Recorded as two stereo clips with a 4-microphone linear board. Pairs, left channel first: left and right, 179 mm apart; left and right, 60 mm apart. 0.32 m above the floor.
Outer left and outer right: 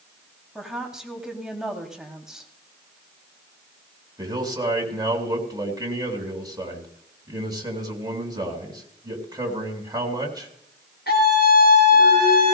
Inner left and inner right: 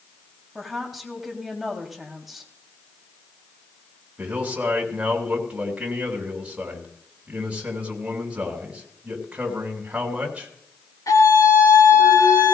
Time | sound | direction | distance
0.6 | a woman speaking | 5° right (ahead or behind) | 2 m
4.2 | a man speaking | 25° right (ahead or behind) | 3 m
11.1 | a scream | 70° left (ahead or behind) | 6 m